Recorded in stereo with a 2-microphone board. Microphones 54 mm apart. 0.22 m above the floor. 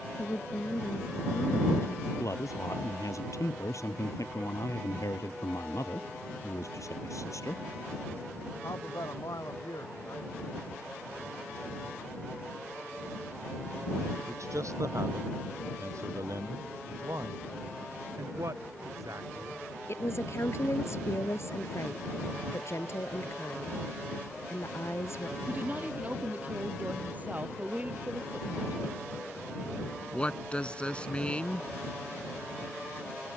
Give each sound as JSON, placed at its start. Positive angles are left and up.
{"t": 0.2, "sound": "a woman speaking", "side_deg": 55}
{"t": 2.1, "sound": "a man speaking", "side_deg": 75}
{"t": 8.6, "sound": "a man speaking", "side_deg": 85}
{"t": 14.3, "sound": "a man speaking", "side_deg": -70}
{"t": 18.2, "sound": "a man speaking", "side_deg": -80}
{"t": 19.9, "sound": "a woman speaking", "side_deg": 55}
{"t": 25.5, "sound": "a woman speaking", "side_deg": -30}
{"t": 30.1, "sound": "a woman speaking", "side_deg": 20}